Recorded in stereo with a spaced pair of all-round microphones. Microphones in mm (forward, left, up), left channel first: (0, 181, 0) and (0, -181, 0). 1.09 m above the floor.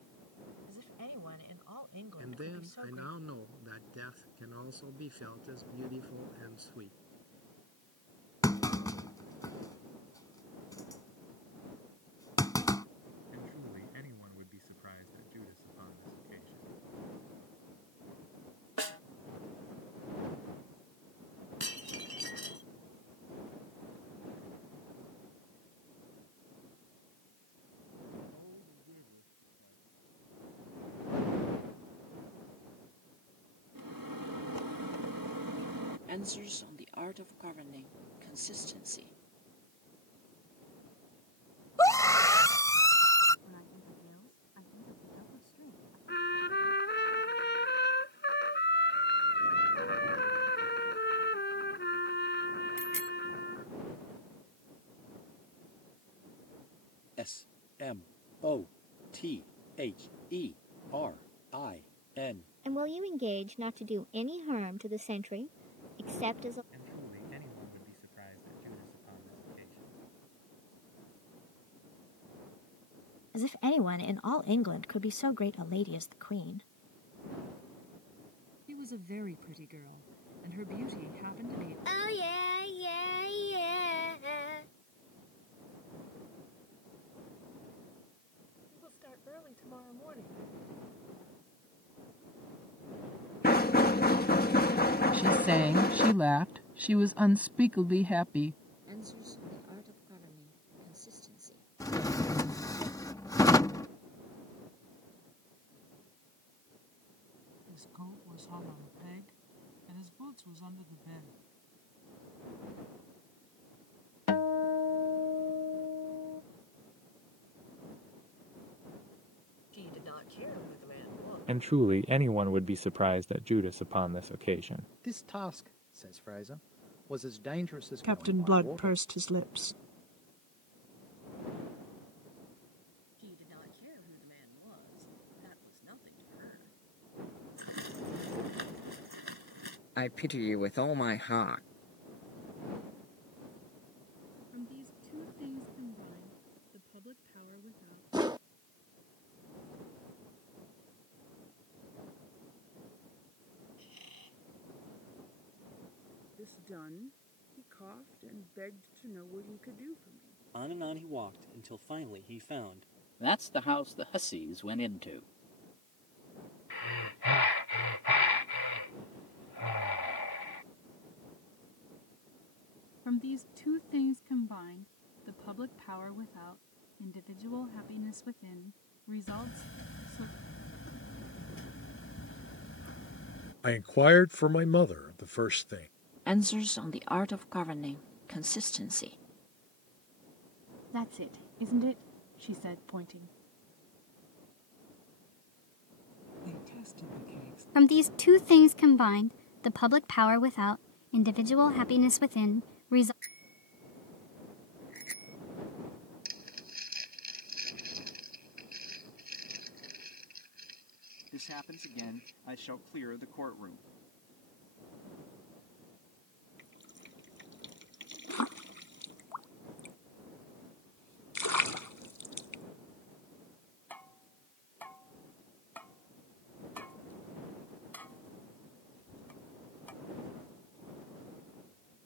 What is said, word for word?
as if anyone in all England and then could be so I grateful. Now know that death can also be felt as beautiful and sweet. And truly, anyone would be surprised at Judas upon this occasion. Answers on the art of governing consistency. When I enter hills, I enter without restraint. S M O T H E R I N. And will you engage not to do any harm to the sentry, except as a... And truly, anyone would be surprised at Judas upon this occasion. As if anyone in all England could be so great a lady as the Queen. She was a very pretty girl, and her beauty happened to be... Oh, yeah, yeah, yeah. We'll start early tomorrow morning. She sang, she laughed, she was unspeakably happy. Answers on the art of governing consistency. His coat was hung on a peg, and his boots was under the bed. She did not care who the man was. And truly, anyone would be surprised at Judas upon this occasion. This task, says Fraser, was as dangerous as... Captain Blood water. Pursed his lips. She did not care who the man was. That was nothing to her. I pity you with all my heart. From these two things combined, the public power without... This done, he coughed and begged to know what he could do for me. On and on he walked until finally he found... That's the house the hussies went into. From these two things combined, the public power without, individual happiness within, results... So I inquired for my mother, the first thing. Answers on the art of governing consistency. That's it, isn't it? She said, pointing. They tested the cakes. From these two things combined, the public power without, individual happiness within, result. This happens again, I shall clear the courtroom.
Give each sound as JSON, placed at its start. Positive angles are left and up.
{"t": 0.7, "sound": "a woman speaking", "side_deg": -60}
{"t": 2.2, "sound": "a man speaking", "side_deg": -40}
{"t": 8.4, "sound": "a clunk", "side_deg": 10}
{"t": 13.3, "sound": "a man speaking", "side_deg": -70}
{"t": 18.8, "sound": "a snare drum", "side_deg": -80}
{"t": 21.6, "sound": "dishes clattering", "side_deg": -75}
{"t": 28.3, "sound": "a man speaking", "side_deg": -75}
{"t": 33.8, "sound": "a microwave", "side_deg": -65}
{"t": 36.1, "sound": "a woman speaking", "side_deg": -25}
{"t": 41.8, "sound": "a scream", "side_deg": 10}
{"t": 43.5, "sound": "a woman speaking", "side_deg": 40}
{"t": 46.1, "sound": "a trumpet", "side_deg": 30}
{"t": 52.8, "sound": "a bicycle bell", "side_deg": -60}
{"t": 57.2, "sound": "a man speaking", "side_deg": 25}
{"t": 62.6, "sound": "a woman speaking", "side_deg": -20}
{"t": 66.7, "sound": "a man speaking", "side_deg": -90}
{"t": 73.3, "sound": "a woman speaking", "side_deg": 55}
{"t": 78.7, "sound": "a woman speaking", "side_deg": -25}
{"t": 81.8, "sound": "singing", "side_deg": 30}
{"t": 88.7, "sound": "a woman speaking", "side_deg": 5}
{"t": 93.4, "sound": "knocking", "side_deg": 25}
{"t": 95.1, "sound": "a woman speaking", "side_deg": -5}
{"t": 98.9, "sound": "a woman speaking", "side_deg": -10}
{"t": 101.8, "sound": "a drawer", "side_deg": 10}
{"t": 107.7, "sound": "a woman speaking", "side_deg": -75}
{"t": 114.3, "sound": "a guitar", "side_deg": 85}
{"t": 119.7, "sound": "a woman speaking", "side_deg": 40}
{"t": 121.5, "sound": "a man speaking", "side_deg": -15}
{"t": 125.0, "sound": "a man speaking", "side_deg": -5}
{"t": 128.0, "sound": "a woman speaking", "side_deg": -55}
{"t": 133.2, "sound": "a woman speaking", "side_deg": -75}
{"t": 137.6, "sound": "a rattle", "side_deg": -90}
{"t": 140.0, "sound": "a man speaking", "side_deg": 30}
{"t": 144.5, "sound": "a woman speaking", "side_deg": -20}
{"t": 148.1, "sound": "a whoosh", "side_deg": -10}
{"t": 153.8, "sound": "a squeak", "side_deg": -70}
{"t": 156.4, "sound": "a woman speaking", "side_deg": -5}
{"t": 160.5, "sound": "a man speaking", "side_deg": -20}
{"t": 163.2, "sound": "a man speaking", "side_deg": 20}
{"t": 166.7, "sound": "breathing", "side_deg": 75}
{"t": 173.1, "sound": "a woman speaking", "side_deg": 70}
{"t": 179.3, "sound": "hammering", "side_deg": 35}
{"t": 183.6, "sound": "a man speaking", "side_deg": 30}
{"t": 186.3, "sound": "a woman speaking", "side_deg": 5}
{"t": 190.9, "sound": "a woman speaking", "side_deg": -65}
{"t": 196.4, "sound": "a woman speaking", "side_deg": 45}
{"t": 197.8, "sound": "a woman speaking", "side_deg": 60}
{"t": 203.2, "sound": "a bicycle bell", "side_deg": -65}
{"t": 206.2, "sound": "crumpling", "side_deg": -25}
{"t": 211.3, "sound": "a man speaking", "side_deg": 80}
{"t": 216.6, "sound": "dripping", "side_deg": -30}
{"t": 218.3, "sound": "a splash", "side_deg": 60}
{"t": 223.9, "sound": "tapping", "side_deg": 5}
{"t": 228.9, "sound": "a child speaking", "side_deg": -80}